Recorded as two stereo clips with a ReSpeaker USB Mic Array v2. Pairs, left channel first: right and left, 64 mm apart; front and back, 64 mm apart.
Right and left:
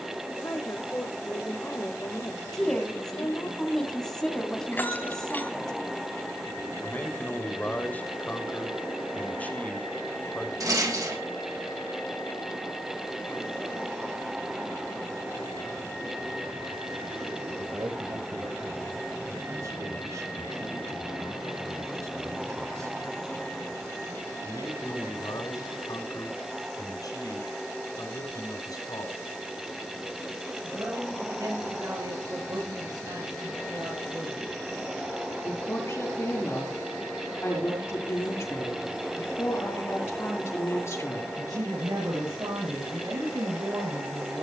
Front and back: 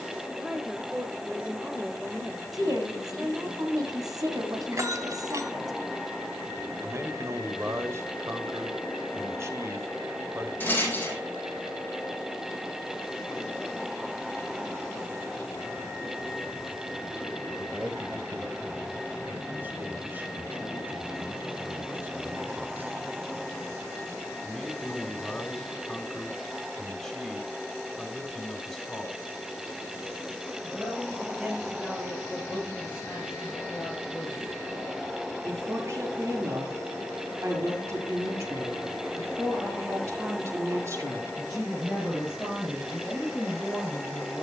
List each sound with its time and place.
0.4 s a woman speaking: 115° right, 2 m
2.5 s a woman speaking: 170° right, 2.5 m
4.7 s a bell: 150° right, 1.6 m
6.8 s a man speaking: 150° right, 2 m
10.6 s a rattle: 60° left, 4 m
17.5 s a man speaking: 120° left, 1.8 m
24.4 s a man speaking: 90° right, 4.5 m
30.6 s a man speaking: 105° left, 9.5 m
35.4 s a woman speaking: 135° right, 8.5 m
41.4 s a woman speaking: 95° left, 8.5 m